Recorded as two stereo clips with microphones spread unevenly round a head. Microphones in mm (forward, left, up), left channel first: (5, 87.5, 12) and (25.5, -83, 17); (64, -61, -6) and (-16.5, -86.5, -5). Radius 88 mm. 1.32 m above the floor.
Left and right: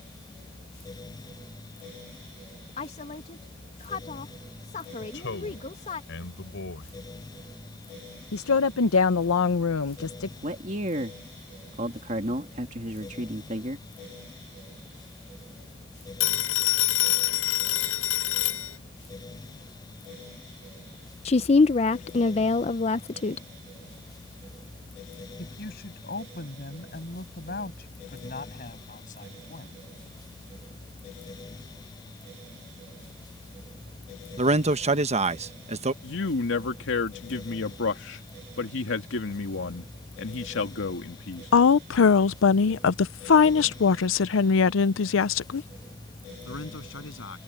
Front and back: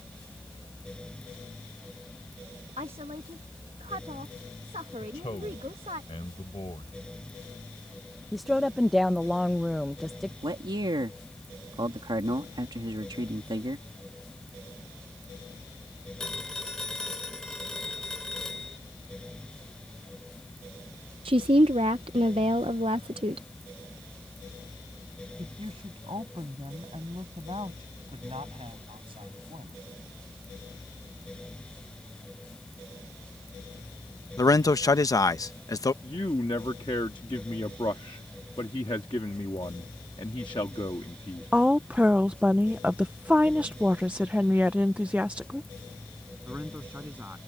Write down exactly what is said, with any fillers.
Isolated, cut off, suffering, and legal sight. And the boy. He strode up and down the long room, just a... What year? Called the Cardinal after his retreating figure. She seemed wrapped in a veil of lassitude. If you should open them and look about, you could not have outside one. Lorenzo shut his eyes, as though... You never cared to give me a brush, but he has given me one, and he shall go in peace. All pearls, Bunny, of the finest water, said Henrietta enthusiastically. Lorenzo shut his eyes.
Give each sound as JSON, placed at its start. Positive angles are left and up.
{"t": 2.8, "sound": "a woman speaking", "azimuth_deg": 155}
{"t": 5.0, "sound": "a man speaking", "azimuth_deg": 80}
{"t": 8.3, "sound": "a woman speaking", "azimuth_deg": 105}
{"t": 10.4, "sound": "a man speaking", "azimuth_deg": -135}
{"t": 16.2, "sound": "a phone ringing", "azimuth_deg": 105}
{"t": 21.2, "sound": "a woman speaking", "azimuth_deg": 155}
{"t": 25.4, "sound": "a woman speaking", "azimuth_deg": 140}
{"t": 28.0, "sound": "a man speaking", "azimuth_deg": 145}
{"t": 34.4, "sound": "a man speaking", "azimuth_deg": -30}
{"t": 36.0, "sound": "a man speaking", "azimuth_deg": 80}
{"t": 41.5, "sound": "a woman speaking", "azimuth_deg": 115}
{"t": 46.4, "sound": "a man speaking", "azimuth_deg": 115}